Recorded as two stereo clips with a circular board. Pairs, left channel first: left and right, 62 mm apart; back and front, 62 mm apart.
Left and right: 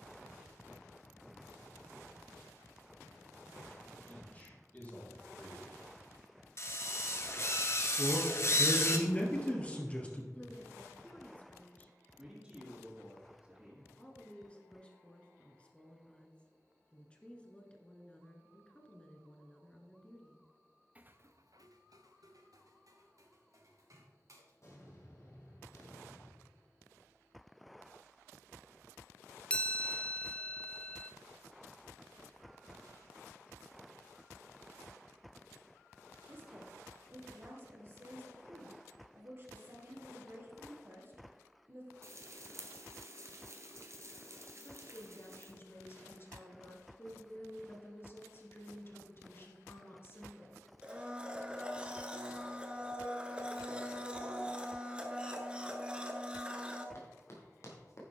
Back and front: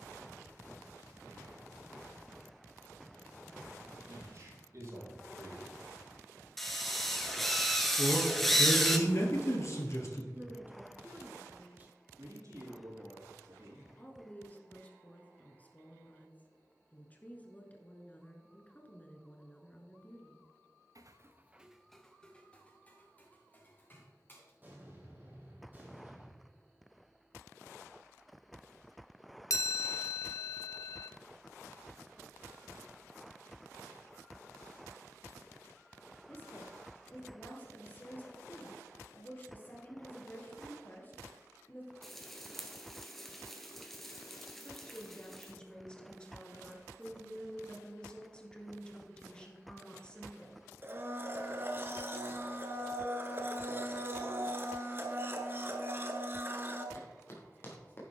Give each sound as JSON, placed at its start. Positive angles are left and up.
{"t": 4.1, "sound": "a man speaking", "azimuth_deg": 30, "distance_m": 4.0}
{"t": 6.6, "sound": "a drill", "azimuth_deg": 95, "distance_m": 1.2}
{"t": 8.0, "sound": "a man speaking", "azimuth_deg": 155, "distance_m": 2.0}
{"t": 10.3, "sound": "a woman speaking", "azimuth_deg": 40, "distance_m": 1.5}
{"t": 12.2, "sound": "a man speaking", "azimuth_deg": -15, "distance_m": 4.5}
{"t": 14.0, "sound": "a woman speaking", "azimuth_deg": 145, "distance_m": 1.5}
{"t": 20.9, "sound": "footsteps", "azimuth_deg": -25, "distance_m": 0.8}
{"t": 24.6, "sound": "an explosion", "azimuth_deg": 60, "distance_m": 3.0}
{"t": 29.5, "sound": "a chime", "azimuth_deg": 160, "distance_m": 0.6}
{"t": 36.3, "sound": "a woman speaking", "azimuth_deg": -130, "distance_m": 2.5}
{"t": 42.0, "sound": "frying", "azimuth_deg": -95, "distance_m": 1.3}
{"t": 44.6, "sound": "a woman speaking", "azimuth_deg": 110, "distance_m": 1.9}
{"t": 50.8, "sound": "a blender", "azimuth_deg": -25, "distance_m": 1.0}
{"t": 57.0, "sound": "running footsteps", "azimuth_deg": 130, "distance_m": 4.0}